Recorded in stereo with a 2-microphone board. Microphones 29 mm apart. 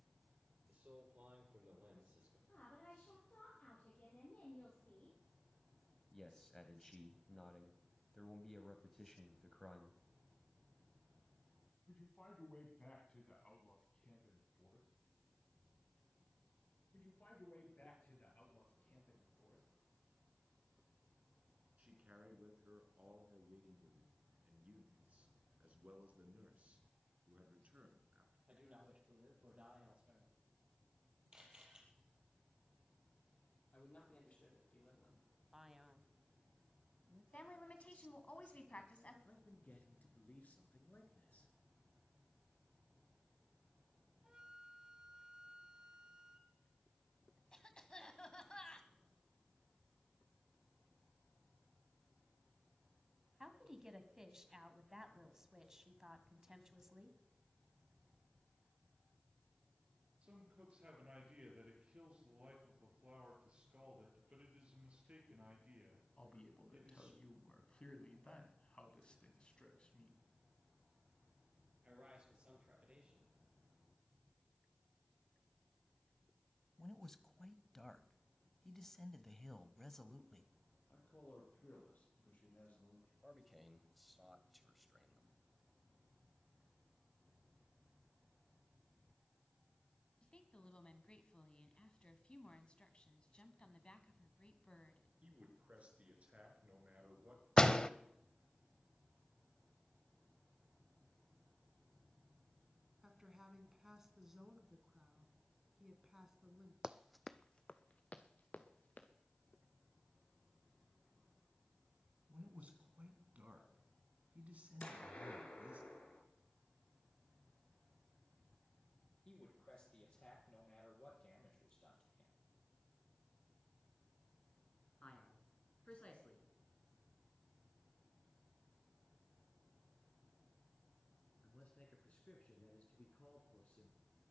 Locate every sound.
0.7 s a man speaking: 65° right (ahead or behind), 6.5 m; by 2.4 s 70° right (ahead or behind), 7 m
2.5 s a woman speaking: 75° left (ahead or behind), 7 m
6.1 s a man speaking: 15° left (ahead or behind), 1.1 m
11.9 s a man speaking: 45° left (ahead or behind), 2.5 m
16.9 s a man speaking: 75° left (ahead or behind), 6 m
21.8 s a man speaking: 60° right (ahead or behind), 3.5 m
28.5 s a man speaking: 45° right (ahead or behind), 8.5 m
31.3 s a camera shutter: 25° right (ahead or behind), 5 m
33.7 s a man speaking: 55° left (ahead or behind), 8.5 m
35.5 s a man speaking: 10° right (ahead or behind), 1.3 m
37.3 s a woman speaking: 55° left (ahead or behind), 2.5 m
39.2 s a man speaking: 70° left (ahead or behind), 3.5 m
44.2 s a flute: 20° right (ahead or behind), 1.2 m
47.5 s a cough: 30° left (ahead or behind), 1.8 m
53.4 s a woman speaking: 20° right (ahead or behind), 2.0 m
60.2 s a man speaking: 45° right (ahead or behind), 6.5 m
66.2 s a man speaking: 40° left (ahead or behind), 2.5 m
71.8 s a man speaking: 40° right (ahead or behind), 6.5 m
76.8 s a man speaking: 15° left (ahead or behind), 1.1 m
80.9 s a man speaking: 80° left, 7 m
83.2 s a man speaking: centre (ahead or behind), 1.7 m
90.2 s a woman speaking: 35° left (ahead or behind), 1.7 m
95.2 s a man speaking: 50° right (ahead or behind), 5 m
97.6 s a door slam: 30° left (ahead or behind), 0.6 m
103.0 s a woman speaking: 15° right (ahead or behind), 2.5 m
106.8 s running footsteps: 35° right (ahead or behind), 0.7 m; by 109.1 s 65° left (ahead or behind), 2.5 m
112.3 s a man speaking: 55° right (ahead or behind), 3 m
114.8 s a gunshot: 70° left (ahead or behind), 4.5 m
119.2 s a man speaking: 45° left (ahead or behind), 5.5 m
125.0 s a man speaking: 50° left (ahead or behind), 4 m
131.4 s a man speaking: 55° left (ahead or behind), 2.5 m